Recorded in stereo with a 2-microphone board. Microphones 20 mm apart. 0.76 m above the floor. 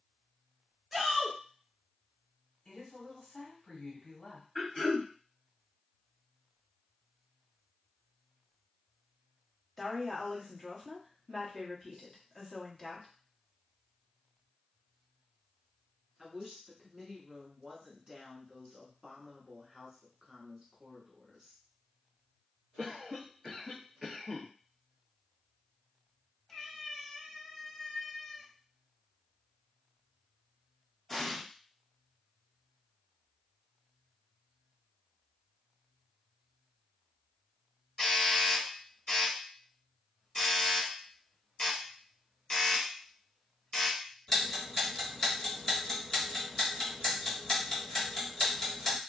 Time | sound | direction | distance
0.9 | a shout | 10° right (ahead or behind) | 1.1 m
2.6 | a woman speaking | 65° left (ahead or behind) | 1.6 m
4.5 | throat clearing | 10° left (ahead or behind) | 1.6 m
9.8 | a woman speaking | 25° left (ahead or behind) | 0.9 m
16.2 | a woman speaking | 10° right (ahead or behind) | 1.4 m
22.8 | a cough | 15° left (ahead or behind) | 0.9 m
26.5 | a cat meowing | 25° left (ahead or behind) | 0.9 m
31.1 | an explosion | 15° left (ahead or behind) | 1.1 m
38.0 | a doorbell | 50° left (ahead or behind) | 1.5 m
44.3 | ticking | 20° left (ahead or behind) | 1.6 m